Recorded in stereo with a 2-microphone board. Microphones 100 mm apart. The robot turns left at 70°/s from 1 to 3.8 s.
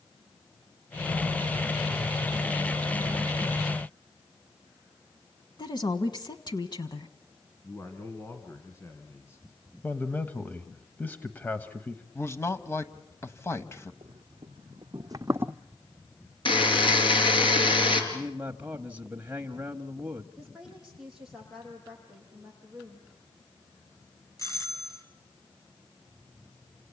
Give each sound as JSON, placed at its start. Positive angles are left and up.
{"t": 5.6, "sound": "a woman speaking", "side_deg": 50, "distance_m": 1.4}
{"t": 7.6, "sound": "a man speaking", "side_deg": 25, "distance_m": 2.5}
{"t": 9.8, "sound": "a man speaking", "side_deg": 20, "distance_m": 1.1}
{"t": 12.2, "sound": "a man speaking", "side_deg": 25, "distance_m": 1.2}
{"t": 14.0, "sound": "footsteps", "side_deg": -80, "distance_m": 1.2}
{"t": 16.4, "sound": "a buzzer", "side_deg": 55, "distance_m": 4.5}
{"t": 18.1, "sound": "a man speaking", "side_deg": -20, "distance_m": 1.0}
{"t": 20.4, "sound": "a woman speaking", "side_deg": -5, "distance_m": 8.0}
{"t": 24.4, "sound": "a doorbell", "side_deg": 35, "distance_m": 3.0}